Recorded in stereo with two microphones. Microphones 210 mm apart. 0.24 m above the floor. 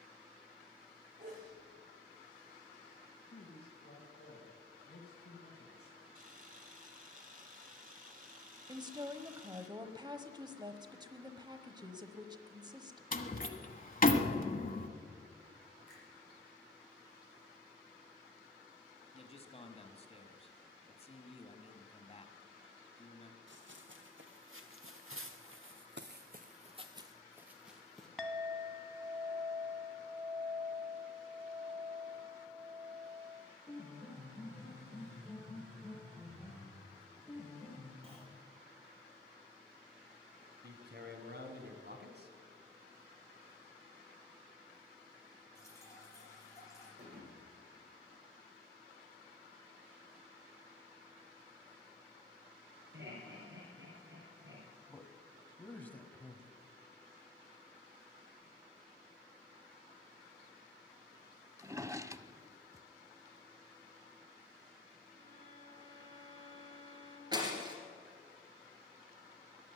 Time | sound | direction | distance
1.2 | a sneeze | 50° right (ahead or behind) | 7.5 m
3.3 | a man speaking | 50° left (ahead or behind) | 2.5 m
6.2 | a camera shutter | 40° right (ahead or behind) | 1.6 m
8.7 | a woman speaking | 20° right (ahead or behind) | 1.0 m
13.1 | a door slam | 40° left (ahead or behind) | 1.4 m
15.9 | a finger snap | 45° right (ahead or behind) | 7 m
19.1 | a man speaking | 30° left (ahead or behind) | 1.4 m
23.5 | running footsteps | 60° right (ahead or behind) | 1.8 m
28.2 | a clink | centre (ahead or behind) | 1.3 m
33.7 | a piano | centre (ahead or behind) | 7 m
38.0 | a clunk | 25° right (ahead or behind) | 5.5 m
40.6 | a man speaking | 55° right (ahead or behind) | 2 m
45.5 | dripping | 15° left (ahead or behind) | 6 m
47.0 | a thud | 55° right (ahead or behind) | 6 m
52.9 | laughter | 65° right (ahead or behind) | 5 m
54.9 | a man speaking | 10° left (ahead or behind) | 1.3 m
61.6 | a drawer | 15° right (ahead or behind) | 0.5 m
65.2 | a violin | 55° right (ahead or behind) | 2.5 m
67.3 | breaking glass | 20° right (ahead or behind) | 3 m